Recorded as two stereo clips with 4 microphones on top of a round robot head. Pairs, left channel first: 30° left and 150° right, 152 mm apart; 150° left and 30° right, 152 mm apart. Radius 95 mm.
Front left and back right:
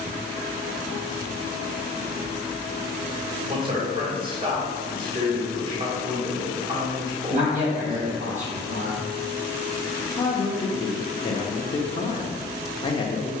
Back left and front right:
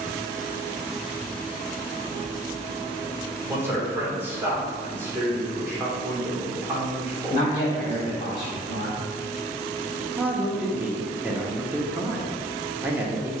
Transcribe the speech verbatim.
Once our friend stopped, he stared through the shop window at the pines. Not yet, I heard an awesome smile. I looked at you, and I looked at time. I had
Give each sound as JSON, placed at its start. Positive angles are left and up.
{"t": 3.5, "sound": "a man speaking", "azimuth_deg": -105, "distance_m": 1.8}
{"t": 7.3, "sound": "a man speaking", "azimuth_deg": -160, "distance_m": 1.3}
{"t": 10.2, "sound": "a man speaking", "azimuth_deg": 40, "distance_m": 0.7}